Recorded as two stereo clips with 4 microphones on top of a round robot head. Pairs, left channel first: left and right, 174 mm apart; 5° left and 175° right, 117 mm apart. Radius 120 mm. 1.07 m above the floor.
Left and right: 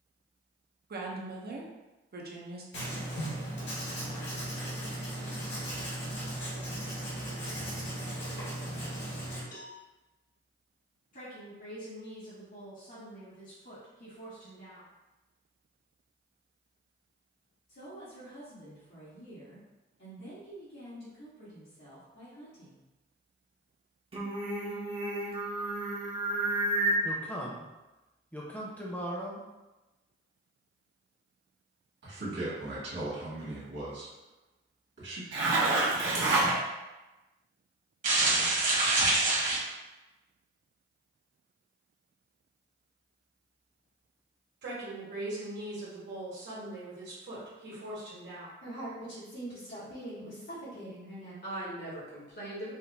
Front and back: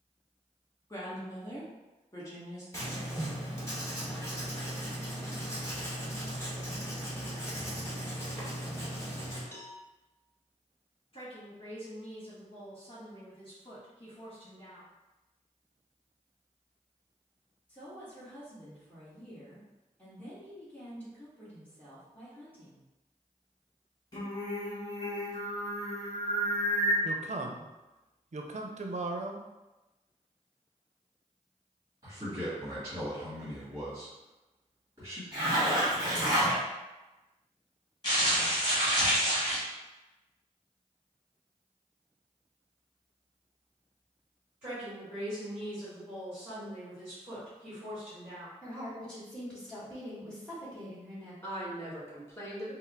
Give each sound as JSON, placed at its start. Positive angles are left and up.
{"t": 0.9, "sound": "a woman speaking", "azimuth_deg": -60, "distance_m": 0.9}
{"t": 2.7, "sound": "writing", "azimuth_deg": 70, "distance_m": 1.5}
{"t": 9.5, "sound": "a cowbell", "azimuth_deg": 65, "distance_m": 0.6}
{"t": 11.1, "sound": "a woman speaking", "azimuth_deg": 50, "distance_m": 1.4}
{"t": 17.7, "sound": "a woman speaking", "azimuth_deg": 85, "distance_m": 1.4}
{"t": 24.1, "sound": "singing", "azimuth_deg": -40, "distance_m": 1.1}
{"t": 27.0, "sound": "a man speaking", "azimuth_deg": 170, "distance_m": 0.6}
{"t": 32.0, "sound": "a man speaking", "azimuth_deg": -105, "distance_m": 1.9}
{"t": 35.3, "sound": "a zipper", "azimuth_deg": -90, "distance_m": 1.0}
{"t": 38.0, "sound": "crumpling", "azimuth_deg": -50, "distance_m": 1.5}
{"t": 44.6, "sound": "a woman speaking", "azimuth_deg": -95, "distance_m": 1.7}
{"t": 48.6, "sound": "a woman speaking", "azimuth_deg": 90, "distance_m": 1.9}
{"t": 51.4, "sound": "a woman speaking", "azimuth_deg": 70, "distance_m": 1.8}